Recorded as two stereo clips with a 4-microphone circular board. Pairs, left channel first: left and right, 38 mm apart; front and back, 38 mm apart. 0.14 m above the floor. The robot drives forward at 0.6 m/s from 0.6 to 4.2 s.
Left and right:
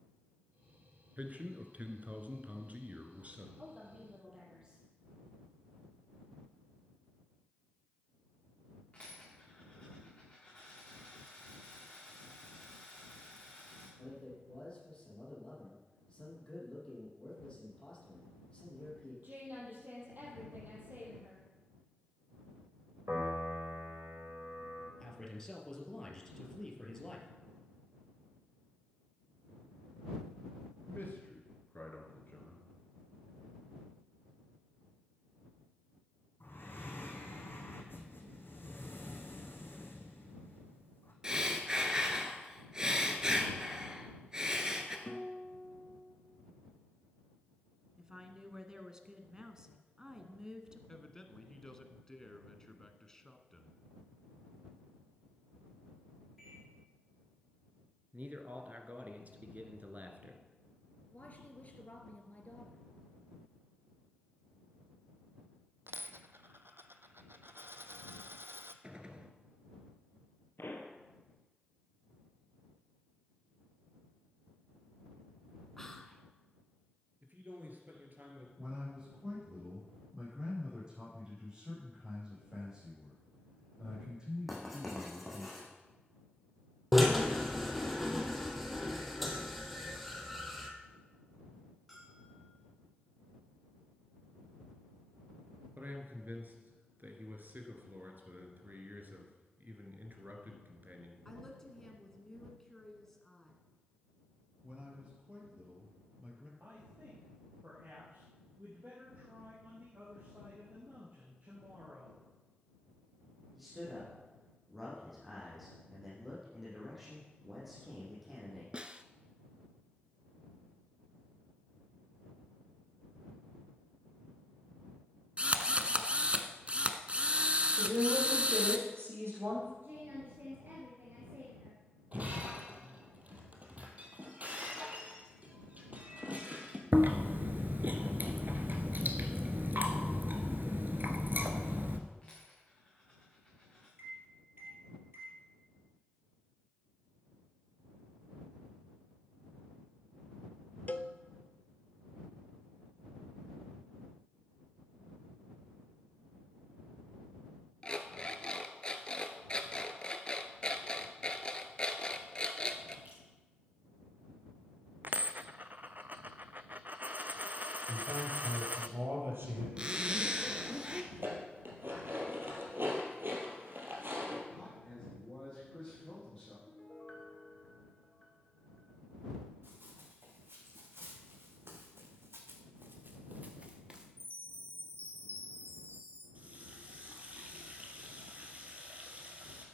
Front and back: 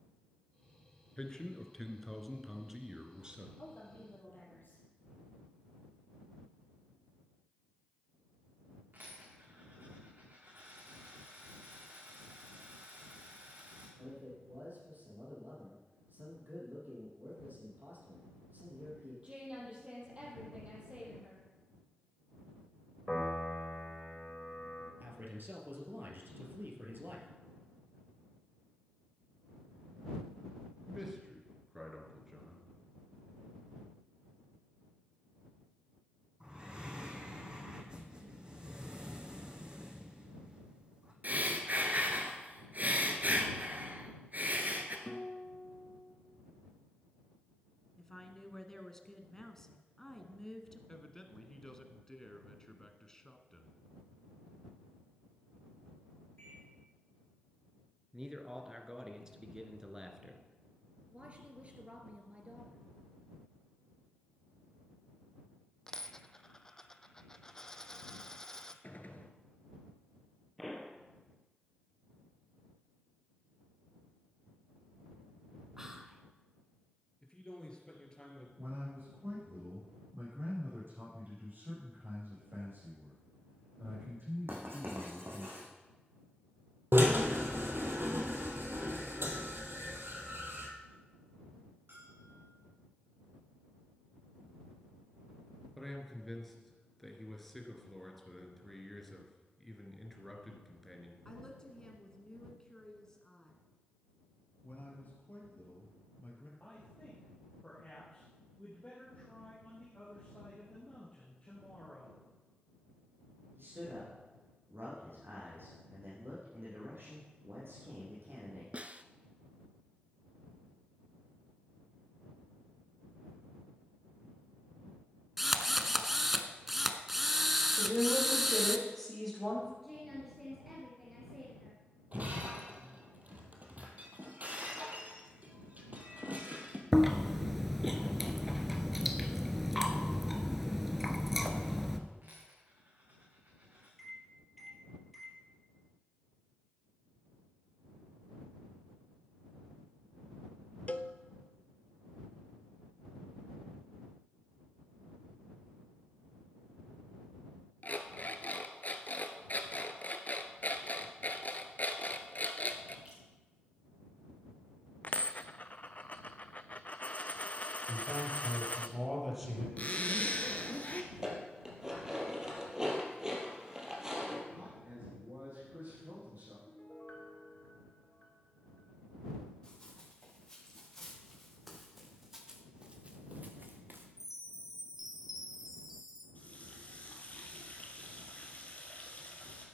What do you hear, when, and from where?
1.2 s a man speaking: 60° right, 1.6 m; by 3.5 s 125° right, 1.7 m
3.6 s a woman speaking: 20° right, 4 m
8.9 s a dropped coin: 155° left, 7 m
14.0 s a man speaking: 160° left, 6.5 m
19.2 s a woman speaking: 125° right, 5 m
23.1 s a piano: 90° right, 6.5 m
25.0 s a man speaking: 165° left, 3 m
30.9 s a man speaking: 105° left, 2 m
36.4 s breathing: 115° left, 1.9 m
41.2 s breathing: 155° right, 1.4 m
45.1 s a guitar: 50° left, 1.6 m
48.0 s a woman speaking: 55° right, 1.1 m
50.9 s a man speaking: 45° left, 1.1 m
56.4 s a microwave: 10° right, 4 m
58.1 s a man speaking: 110° right, 1.5 m
61.1 s a woman speaking: 135° left, 2 m
65.9 s a dropped coin: 70° right, 0.8 m
68.8 s a gunshot: 30° right, 1.1 m
70.6 s a pop: 90° left, 1.8 m
75.8 s whispering: 140° left, 1.2 m
77.2 s a man speaking: 60° right, 3 m
78.6 s a man speaking: 160° right, 7.5 m
84.5 s writing: 175° right, 4.5 m
86.9 s a drill: 175° right, 1.9 m
91.9 s a bell: 175° right, 6.5 m
95.8 s a man speaking: 85° right, 2.5 m
101.2 s a woman speaking: 30° left, 1.2 m
104.6 s a man speaking: 35° right, 4 m
106.6 s a man speaking: 60° right, 3 m
113.5 s a man speaking: 175° right, 5.5 m
118.7 s a snare drum: 145° right, 0.7 m
125.4 s a drill: 100° right, 0.9 m
127.8 s a woman speaking: 85° right, 5.5 m
129.8 s a woman speaking: 90° right, 2.5 m
132.1 s breaking glass: 135° right, 1.8 m
136.9 s chewing: 95° right, 1.2 m
142.2 s a dropped coin: 165° left, 6 m
144.0 s a microwave: 90° right, 2.5 m
150.9 s a cowbell: 50° left, 0.6 m
157.8 s an alarm clock: 30° left, 1.0 m
163.1 s dripping: 125° right, 6 m
165.0 s a dropped coin: 45° right, 0.6 m
167.9 s a man speaking: 95° right, 4 m
169.8 s a zipper: 30° right, 1.4 m
171.1 s dishes clattering: 105° right, 3 m
174.5 s a man speaking: 165° left, 6 m
176.7 s a piano: 30° left, 1.9 m
179.6 s running footsteps: 70° right, 6.5 m; by 184.1 s 160° right, 2.5 m
184.2 s a chime: 100° right, 2.5 m
186.3 s a running tap: 40° right, 2.5 m